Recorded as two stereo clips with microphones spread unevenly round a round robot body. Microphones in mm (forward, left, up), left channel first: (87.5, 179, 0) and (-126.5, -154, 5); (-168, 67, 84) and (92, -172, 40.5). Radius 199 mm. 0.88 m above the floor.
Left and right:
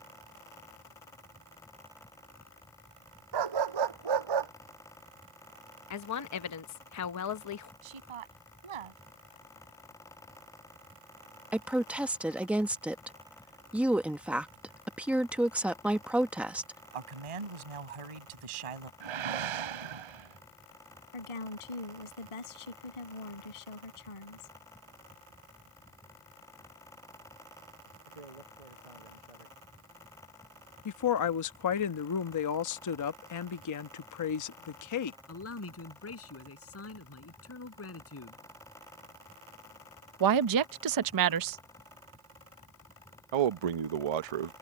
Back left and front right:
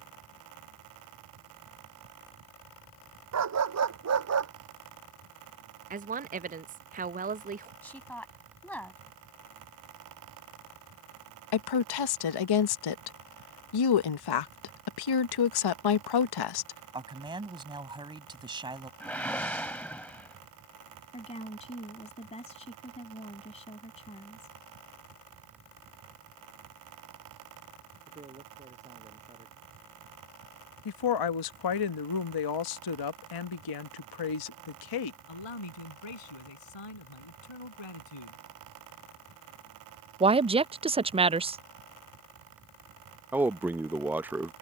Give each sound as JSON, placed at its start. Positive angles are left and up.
{"t": 3.3, "sound": "a dog barking", "azimuth_deg": -85}
{"t": 5.9, "sound": "a woman speaking", "azimuth_deg": 15}
{"t": 7.8, "sound": "a woman speaking", "azimuth_deg": -140}
{"t": 11.5, "sound": "a woman speaking", "azimuth_deg": 150}
{"t": 16.9, "sound": "a man speaking", "azimuth_deg": -120}
{"t": 19.0, "sound": "a whoosh", "azimuth_deg": -135}
{"t": 21.1, "sound": "a woman speaking", "azimuth_deg": 65}
{"t": 28.1, "sound": "a man speaking", "azimuth_deg": -115}
{"t": 30.9, "sound": "a woman speaking", "azimuth_deg": 105}
{"t": 35.3, "sound": "a man speaking", "azimuth_deg": 115}
{"t": 40.2, "sound": "a woman speaking", "azimuth_deg": -105}
{"t": 43.3, "sound": "a man speaking", "azimuth_deg": -125}